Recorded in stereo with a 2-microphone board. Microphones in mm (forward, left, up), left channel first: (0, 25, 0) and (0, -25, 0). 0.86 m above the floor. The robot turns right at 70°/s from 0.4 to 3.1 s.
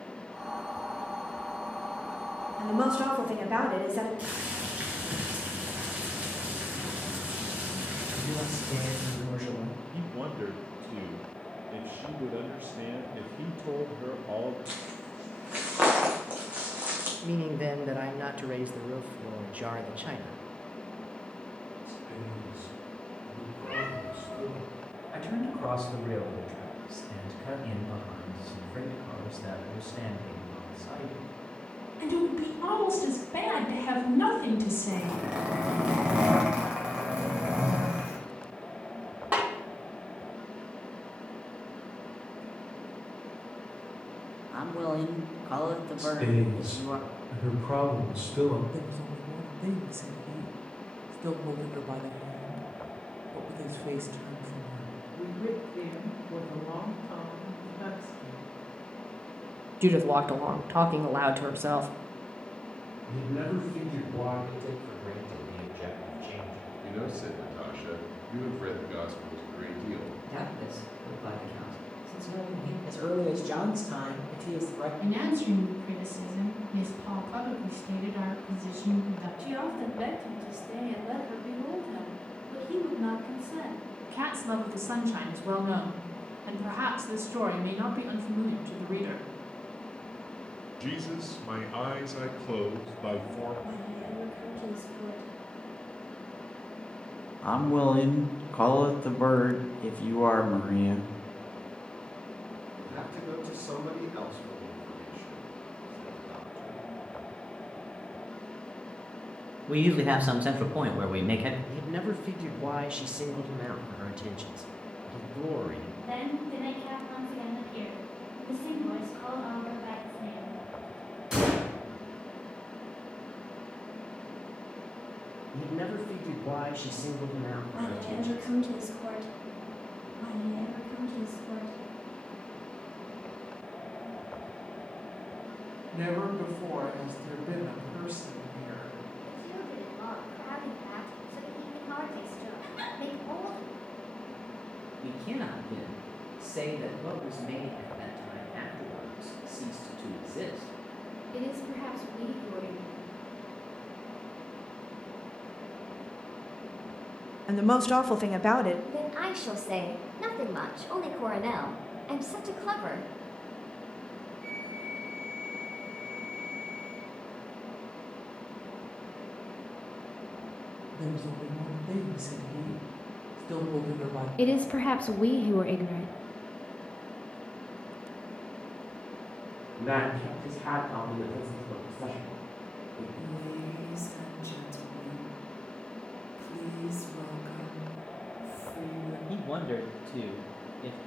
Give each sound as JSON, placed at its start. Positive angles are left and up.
{"t": 2.6, "sound": "a woman speaking", "azimuth_deg": 175, "distance_m": 1.9}
{"t": 4.2, "sound": "boiling", "side_deg": -30, "distance_m": 3.0}
{"t": 8.2, "sound": "a man speaking", "side_deg": -15, "distance_m": 3.5}
{"t": 9.9, "sound": "a man speaking", "side_deg": -45, "distance_m": 0.6}
{"t": 14.7, "sound": "footsteps", "side_deg": -20, "distance_m": 4.0}
{"t": 17.2, "sound": "a man speaking", "side_deg": -30, "distance_m": 0.6}
{"t": 21.9, "sound": "a man speaking", "side_deg": -40, "distance_m": 3.0}
{"t": 23.6, "sound": "a cat meowing", "side_deg": 25, "distance_m": 1.8}
{"t": 25.1, "sound": "a man speaking", "side_deg": 10, "distance_m": 3.5}
{"t": 32.0, "sound": "a woman speaking", "side_deg": 60, "distance_m": 2.0}
{"t": 34.9, "sound": "a zipper", "side_deg": -20, "distance_m": 1.9}
{"t": 39.3, "sound": "a snare drum", "side_deg": -35, "distance_m": 1.9}
{"t": 44.5, "sound": "a man speaking", "side_deg": 0, "distance_m": 1.1}
{"t": 46.0, "sound": "a man speaking", "side_deg": -20, "distance_m": 3.0}
{"t": 48.7, "sound": "a woman speaking", "side_deg": -55, "distance_m": 0.8}
{"t": 55.1, "sound": "a woman speaking", "side_deg": 50, "distance_m": 1.7}
{"t": 59.8, "sound": "a woman speaking", "side_deg": -55, "distance_m": 0.6}
{"t": 63.1, "sound": "a man speaking", "side_deg": -15, "distance_m": 3.0}
{"t": 64.5, "sound": "a man speaking", "side_deg": -45, "distance_m": 2.5}
{"t": 66.8, "sound": "a man speaking", "side_deg": -30, "distance_m": 1.6}
{"t": 70.2, "sound": "a man speaking", "side_deg": -25, "distance_m": 4.5}
{"t": 72.8, "sound": "a woman speaking", "side_deg": -20, "distance_m": 1.3}
{"t": 75.0, "sound": "a woman speaking", "side_deg": -50, "distance_m": 3.5}
{"t": 79.4, "sound": "a woman speaking", "side_deg": -25, "distance_m": 2.5}
{"t": 84.1, "sound": "a woman speaking", "side_deg": -65, "distance_m": 1.4}
{"t": 90.8, "sound": "a man speaking", "side_deg": 10, "distance_m": 0.8}
{"t": 93.6, "sound": "a woman speaking", "side_deg": -40, "distance_m": 2.5}
{"t": 97.4, "sound": "a man speaking", "side_deg": 30, "distance_m": 0.8}
{"t": 102.8, "sound": "a man speaking", "side_deg": -40, "distance_m": 2.5}
{"t": 109.7, "sound": "a man speaking", "side_deg": -35, "distance_m": 0.9}
{"t": 111.7, "sound": "a man speaking", "side_deg": -20, "distance_m": 0.8}
{"t": 116.0, "sound": "a woman speaking", "side_deg": -5, "distance_m": 4.0}
{"t": 121.3, "sound": "a gunshot", "side_deg": -15, "distance_m": 4.0}
{"t": 125.5, "sound": "a man speaking", "side_deg": 50, "distance_m": 1.1}
{"t": 127.7, "sound": "a woman speaking", "side_deg": -15, "distance_m": 1.9}
{"t": 130.2, "sound": "a woman speaking", "side_deg": 10, "distance_m": 1.5}
{"t": 135.9, "sound": "a woman speaking", "side_deg": -30, "distance_m": 1.9}
{"t": 139.3, "sound": "a woman speaking", "side_deg": 50, "distance_m": 1.9}
{"t": 142.6, "sound": "a giggle", "side_deg": -30, "distance_m": 3.0}
{"t": 145.0, "sound": "a man speaking", "side_deg": -20, "distance_m": 1.0}
{"t": 151.3, "sound": "a woman speaking", "side_deg": -5, "distance_m": 1.7}
{"t": 157.5, "sound": "a woman speaking", "side_deg": 10, "distance_m": 0.6}
{"t": 158.9, "sound": "a woman speaking", "side_deg": -15, "distance_m": 0.9}
{"t": 164.4, "sound": "a flute", "side_deg": -5, "distance_m": 4.5}
{"t": 170.9, "sound": "a woman speaking", "side_deg": -15, "distance_m": 1.1}
{"t": 174.4, "sound": "a woman speaking", "side_deg": 25, "distance_m": 0.5}
{"t": 179.8, "sound": "a woman speaking", "side_deg": 0, "distance_m": 4.0}
{"t": 183.2, "sound": "a woman speaking", "side_deg": 65, "distance_m": 1.6}
{"t": 189.3, "sound": "a man speaking", "side_deg": 25, "distance_m": 0.5}